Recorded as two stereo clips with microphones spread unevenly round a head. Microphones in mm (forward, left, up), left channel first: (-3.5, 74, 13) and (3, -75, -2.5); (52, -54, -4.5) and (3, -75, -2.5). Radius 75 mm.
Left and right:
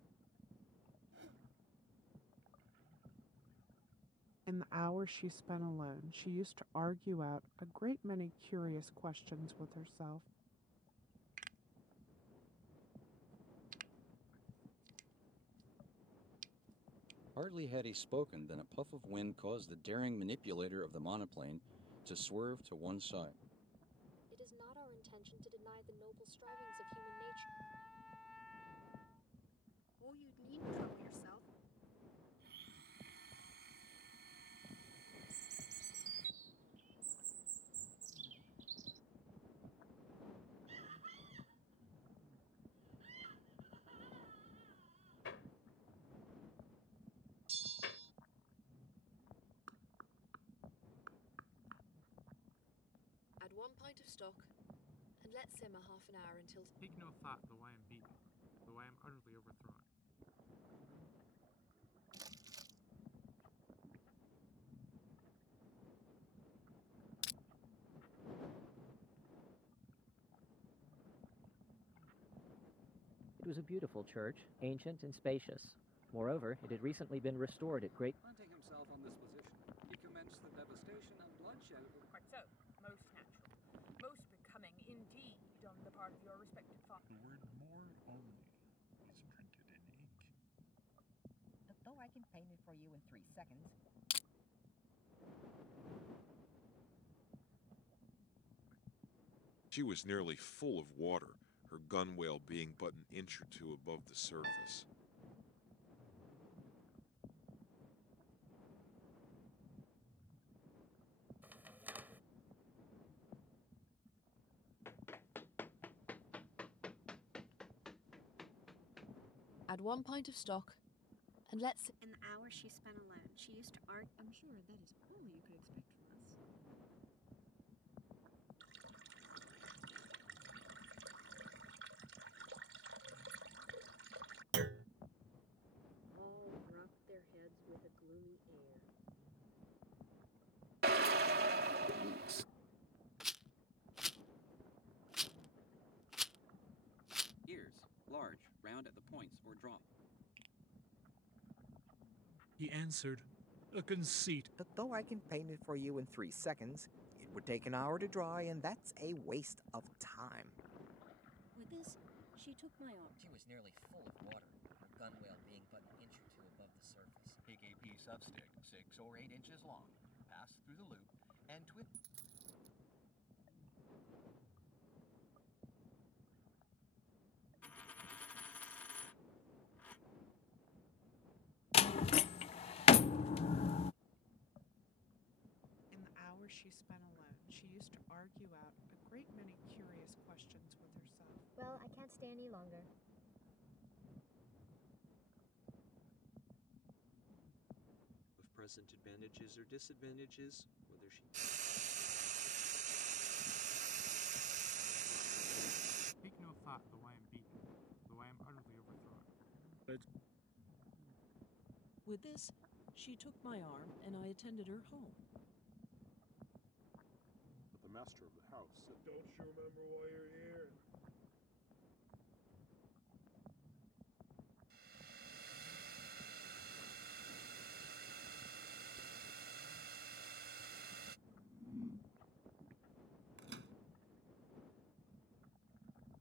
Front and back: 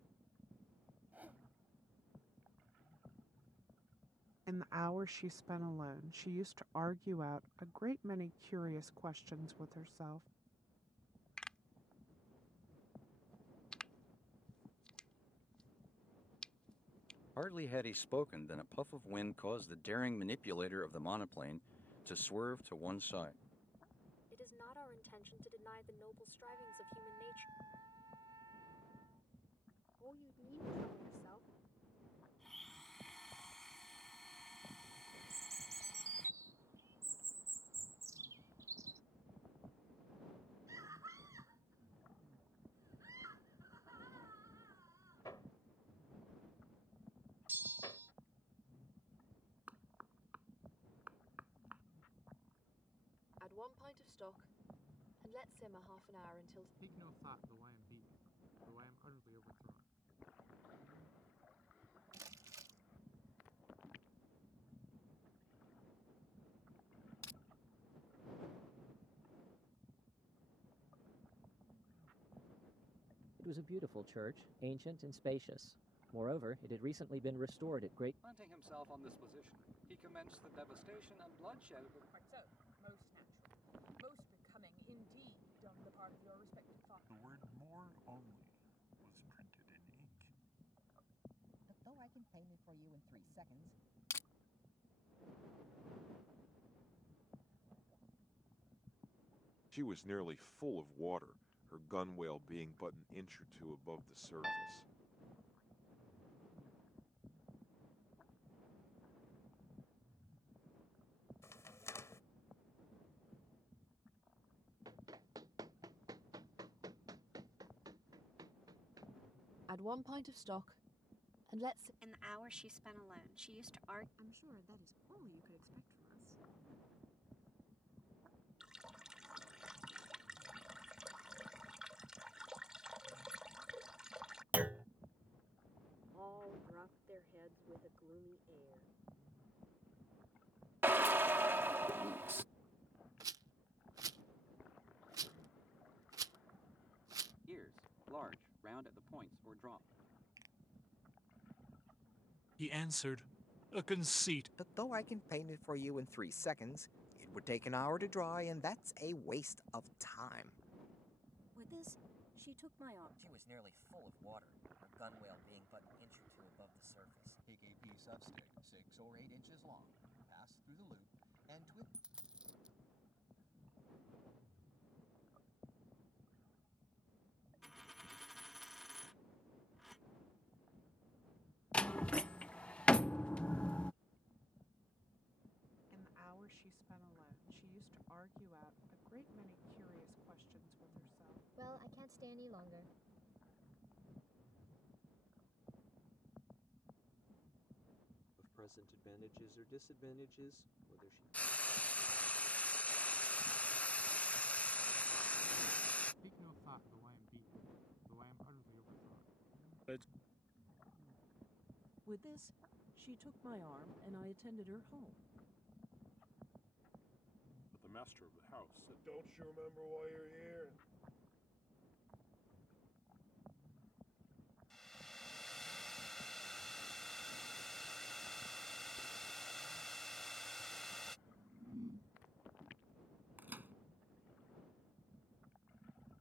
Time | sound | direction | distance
1.1 | a whoosh | 95° right | ?
4.5 | a woman speaking | 145° right | ?
11.4 | a pop | 50° right | ?
17.4 | a man speaking | 30° right | ?
24.3 | a woman speaking | 30° right | ?
26.5 | a trumpet | straight behind | ?
30.0 | a woman speaking | 90° left | ?
32.4 | a blender | 60° right | ?
35.3 | a bird | 130° right | ?
40.7 | a scream | 135° right | ?
45.2 | hammering | 85° left | ?
47.5 | a bell | 130° right | ?
49.7 | knocking | 95° right | ?
53.4 | a woman speaking | 115° left | ?
56.8 | a man speaking | 170° left | ?
62.1 | crumpling | 155° right | ?
67.2 | crushing | 80° left | ?
73.4 | a man speaking | 165° right | ?
78.2 | a man speaking | 90° right | ?
82.1 | a woman speaking | 170° left | ?
87.1 | a man speaking | 120° right | ?
91.7 | a man speaking | 170° left | ?
94.1 | crushing | 50° left | ?
99.7 | a man speaking | 110° left | ?
104.4 | a piano | 80° right | ?
111.4 | a crack | 5° right | ?
114.8 | running footsteps | 165° left | ?
119.7 | a woman speaking | 155° left | ?
122.0 | a woman speaking | 80° right | ?
124.2 | a woman speaking | 125° right | ?
128.6 | a running tap | 80° right | ?
134.5 | a clunk | 90° right | ?
136.1 | a woman speaking | 110° right | ?
140.8 | a drill | 115° right | ?
143.2 | a rattle | 175° right | ?
147.5 | a man speaking | 125° left | ?
150.4 | a pop | 145° right | ?
152.6 | a man speaking | 65° right | ?
154.6 | a man speaking | 15° right | ?
161.6 | a woman speaking | 130° right | ?
163.2 | a man speaking | 120° right | ?
167.5 | a man speaking | 170° left | ?
171.9 | a dropped coin | 85° right | ?
177.6 | a dropped coin | 135° left | ?
181.7 | a door slam | 95° left | ?
185.9 | a woman speaking | 130° left | ?
191.6 | a woman speaking | 160° right | ?
198.4 | a man speaking | 85° left | ?
201.3 | frying | 45° right | ?
206.2 | a man speaking | 165° left | ?
209.9 | hammering | 75° right | ?
212.1 | a woman speaking | 140° left | ?
217.7 | a man speaking | 20° right | ?
219.1 | a man speaking | 80° right | ?
224.7 | a hair dryer | 60° right | ?
231.3 | a whoosh | 160° right | ?
233.4 | a microwave | 100° right | ?